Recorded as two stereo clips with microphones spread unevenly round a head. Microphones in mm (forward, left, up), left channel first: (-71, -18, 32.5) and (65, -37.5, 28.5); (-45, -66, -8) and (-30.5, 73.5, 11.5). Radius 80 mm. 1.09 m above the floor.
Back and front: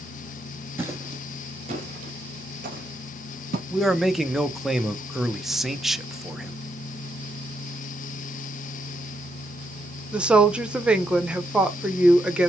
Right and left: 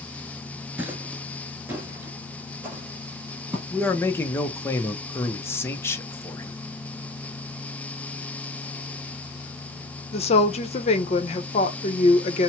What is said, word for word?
We are making no claim of early saintship for him. The soldiers of England have fought for you against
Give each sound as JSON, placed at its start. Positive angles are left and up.
{"t": 0.8, "sound": "footsteps", "azimuth_deg": 55, "distance_m": 1.1}
{"t": 3.7, "sound": "a man speaking", "azimuth_deg": -90, "distance_m": 0.6}
{"t": 10.1, "sound": "a woman speaking", "azimuth_deg": -90, "distance_m": 0.8}